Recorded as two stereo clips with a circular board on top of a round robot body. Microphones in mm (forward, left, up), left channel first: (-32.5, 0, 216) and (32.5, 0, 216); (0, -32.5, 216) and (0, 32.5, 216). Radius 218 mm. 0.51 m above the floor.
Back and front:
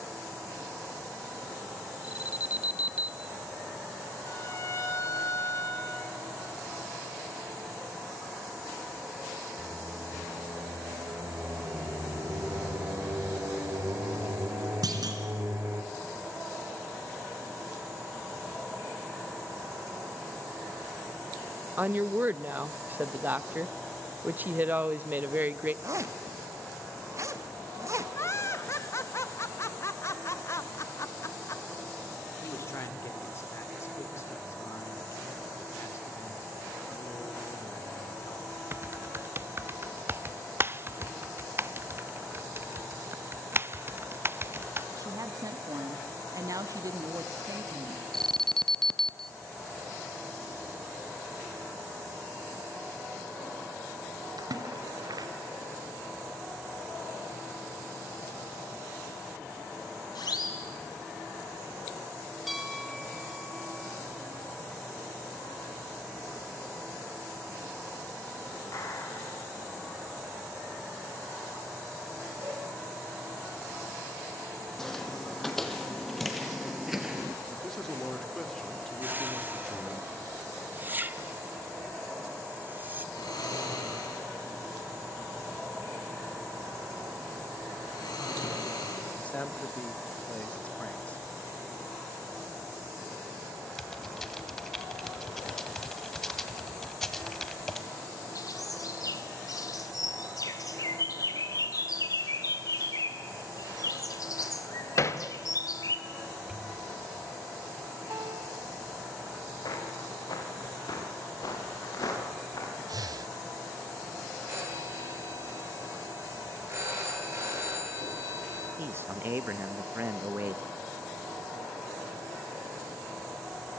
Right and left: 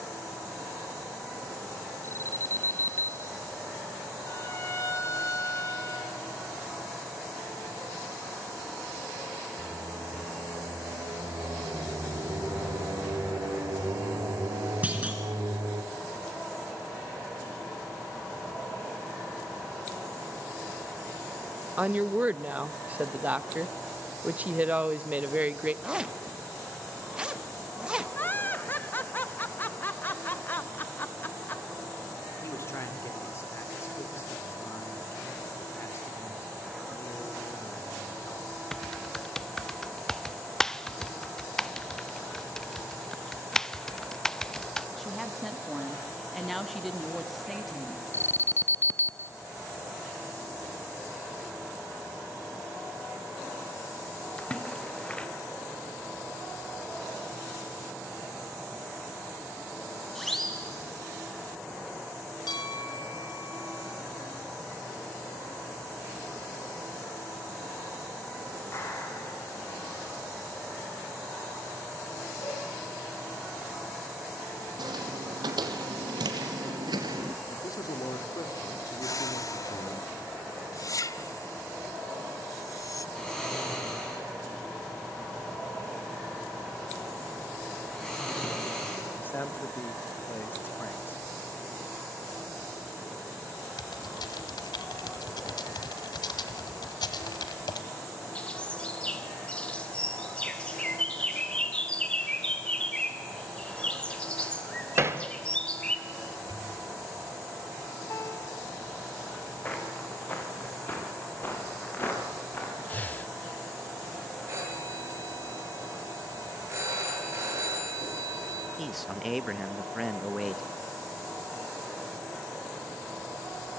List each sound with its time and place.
2.0 s an alarm: 55° right, 1.5 m
4.3 s a violin: 135° right, 3.5 m
9.6 s singing: 55° left, 1.2 m
14.8 s a clunk: 20° left, 3 m
21.8 s a woman speaking: 40° left, 0.8 m
25.8 s a zipper: 20° left, 1.7 m
28.1 s laughter: 145° right, 1.5 m
32.4 s a man speaking: 135° right, 3 m
38.7 s typing on a keyboard: 10° right, 0.6 m
45.0 s a woman speaking: straight ahead, 1.4 m
48.1 s an alarm: 100° right, 0.7 m
54.4 s a splash: 15° right, 1.7 m
60.1 s a siren: 175° right, 4.5 m
62.5 s a bell: 90° right, 2.5 m
68.7 s a clap: 140° right, 4.5 m
72.4 s a cowbell: 55° right, 8.5 m
74.8 s footsteps: 95° left, 1.7 m; by 77.3 s 75° left, 0.5 m
77.5 s a man speaking: 95° right, 2.5 m
79.0 s a whoosh: 60° right, 1.0 m
83.2 s snoring: 170° right, 7 m
89.2 s a man speaking: 125° right, 0.9 m
93.8 s typing on a keyboard: 95° right, 1.3 m
98.3 s a bird: 160° right, 1.9 m
105.0 s hammering: 140° left, 1.6 m
106.5 s a pop: 75° left, 3 m
108.1 s a piano: 45° right, 1.8 m
109.7 s footsteps: 155° right, 4 m; by 112.7 s 150° right, 7.5 m
112.9 s breathing: 25° right, 0.6 m
114.5 s a phone ringing: 45° left, 10 m
118.8 s a man speaking: straight ahead, 1.0 m